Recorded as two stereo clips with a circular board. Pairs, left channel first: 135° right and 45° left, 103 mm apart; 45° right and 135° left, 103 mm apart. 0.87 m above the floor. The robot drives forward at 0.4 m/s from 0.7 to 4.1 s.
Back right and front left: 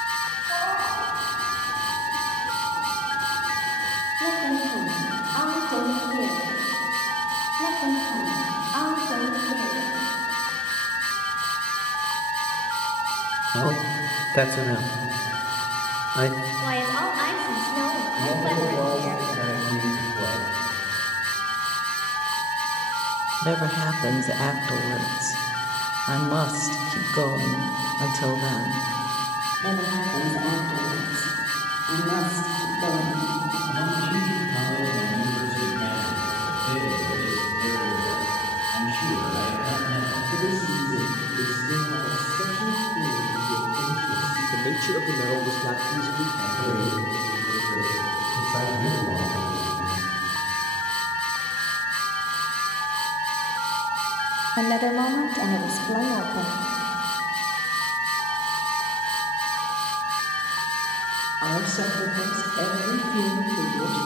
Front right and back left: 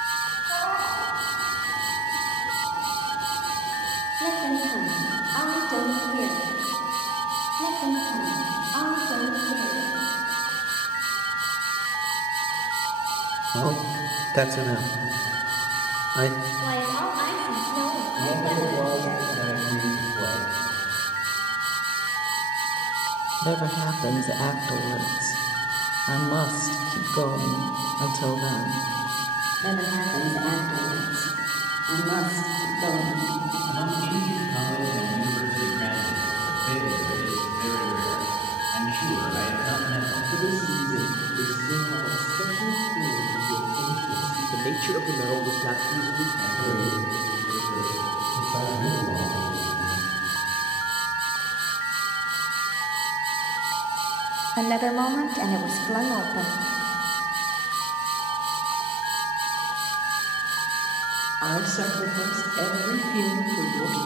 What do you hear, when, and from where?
0.5 s a cat meowing: 30° right, 2.5 m; by 1.1 s 35° right, 2.5 m
4.2 s a woman speaking: 100° right, 2.5 m
7.6 s a woman speaking: 155° left, 1.8 m
13.5 s a man speaking: 165° left, 0.6 m
16.6 s a woman speaking: 50° right, 1.1 m
18.2 s a man speaking: 175° left, 1.6 m
23.4 s a woman speaking: 35° right, 0.5 m
29.6 s a woman speaking: 160° right, 1.9 m
33.7 s a man speaking: 120° right, 4 m
40.3 s a woman speaking: 125° right, 1.6 m
44.5 s a man speaking: 160° right, 0.6 m
46.4 s a man speaking: 45° right, 3.5 m
48.4 s a man speaking: 160° left, 2 m
54.6 s a woman speaking: 125° right, 0.7 m
61.4 s a woman speaking: 145° right, 1.3 m